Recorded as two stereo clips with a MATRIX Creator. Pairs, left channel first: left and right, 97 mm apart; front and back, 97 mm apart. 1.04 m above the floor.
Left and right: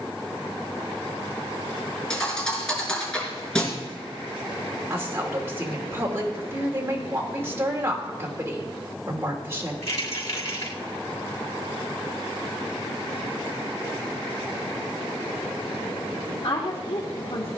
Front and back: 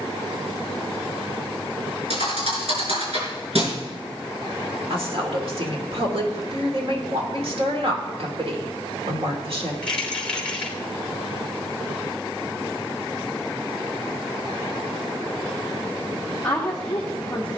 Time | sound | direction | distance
2.1 | a thud | 170° left | 5 m
4.9 | a woman speaking | 160° right | 2.5 m
9.8 | keys jangling | 85° left | 3 m
16.4 | a woman speaking | 80° left | 1.8 m